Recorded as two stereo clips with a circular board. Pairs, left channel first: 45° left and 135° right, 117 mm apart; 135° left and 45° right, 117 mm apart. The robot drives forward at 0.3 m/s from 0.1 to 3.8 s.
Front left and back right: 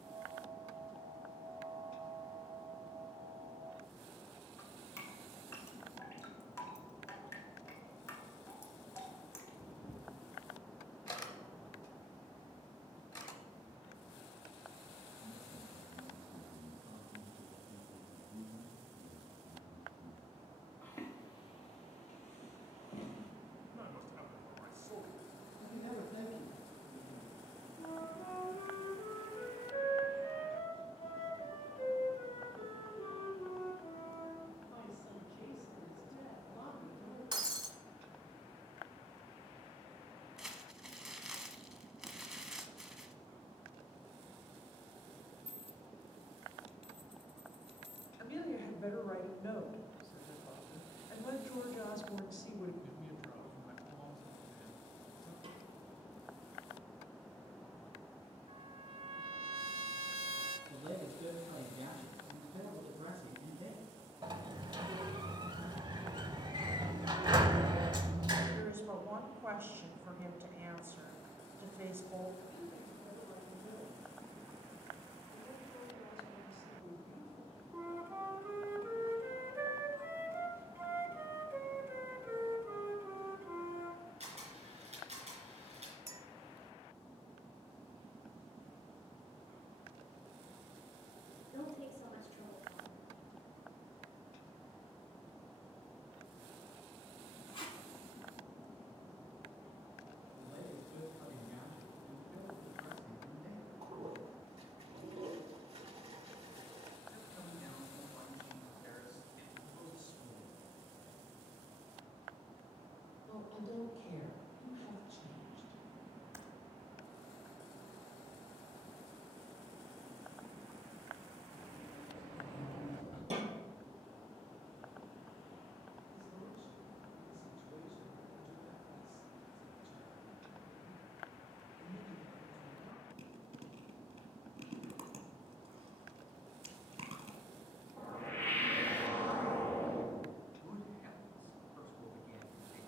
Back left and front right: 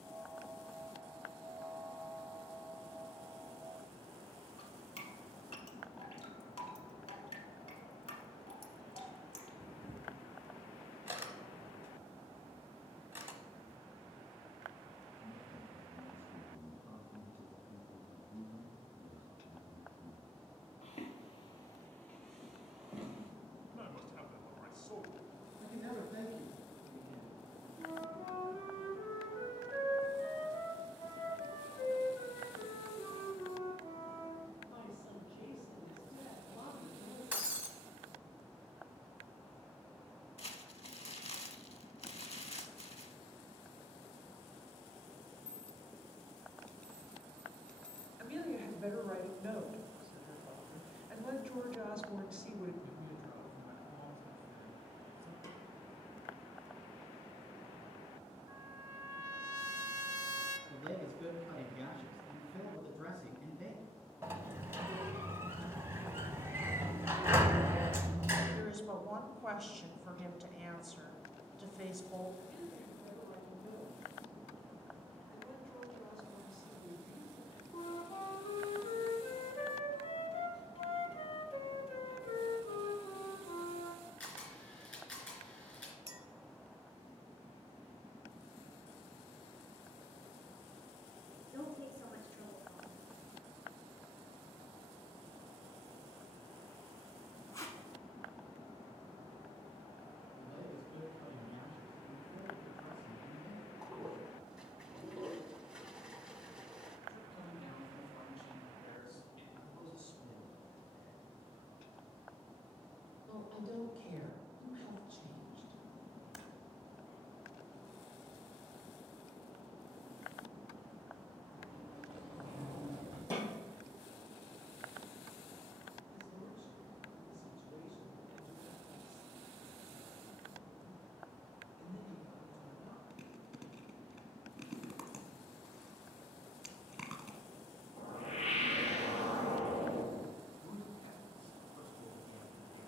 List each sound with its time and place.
4.6 s dripping: 110° left, 1.2 m
9.6 s a camera shutter: 15° left, 0.9 m
15.2 s a man speaking: 155° right, 2.5 m
20.8 s footsteps: 120° left, 1.1 m; by 23.3 s 35° left, 2.5 m
23.7 s a man speaking: 150° right, 1.0 m
25.6 s a man speaking: 30° left, 3.5 m
27.8 s a flute: 40° left, 3.5 m
34.7 s a woman speaking: 95° left, 1.9 m
37.3 s breaking glass: 115° right, 0.9 m
40.4 s crumpling: 140° left, 0.7 m
45.5 s a dropped coin: 145° right, 1.0 m
48.2 s a woman speaking: 30° left, 1.1 m
52.8 s a man speaking: 40° right, 1.3 m
55.4 s a snare drum: 165° right, 1.7 m
58.5 s a trumpet: 110° right, 0.6 m
60.7 s a man speaking: 140° right, 2 m
64.2 s a sliding door: 105° right, 0.6 m
68.5 s a woman speaking: 135° right, 0.9 m
72.4 s a woman speaking: 50° left, 2 m
77.7 s a flute: 155° left, 0.7 m
84.2 s a camera shutter: 150° right, 3.5 m
86.1 s a clink: 90° right, 0.7 m
91.5 s a woman speaking: 65° left, 2.5 m
97.5 s tape being pulled: 75° left, 1.2 m
100.4 s a man speaking: 140° left, 2.5 m
103.8 s a toilet flushing: 125° right, 0.5 m
107.1 s a man speaking: 105° left, 2.5 m
109.5 s a man speaking: 60° left, 2 m
113.3 s a woman speaking: 55° left, 4 m
116.3 s typing on a keyboard: 130° right, 1.0 m
121.5 s a sliding door: 40° left, 4 m
123.3 s a snare drum: 160° right, 3.5 m
126.1 s a man speaking: straight behind, 3.5 m
133.1 s chewing: 130° right, 0.9 m
138.0 s a whoosh: 115° left, 1.3 m
140.6 s a man speaking: 115° left, 1.6 m